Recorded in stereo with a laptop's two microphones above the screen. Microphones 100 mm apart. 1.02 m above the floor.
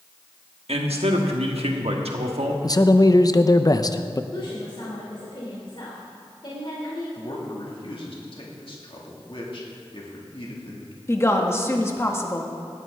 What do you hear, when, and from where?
0.7 s a man speaking: 80° right, 1.5 m
2.6 s a man speaking: 40° left (ahead or behind), 0.7 m
4.3 s a woman speaking: 50° left (ahead or behind), 3 m
7.2 s a man speaking: 55° left (ahead or behind), 2 m
11.1 s a woman speaking: 25° left (ahead or behind), 1.7 m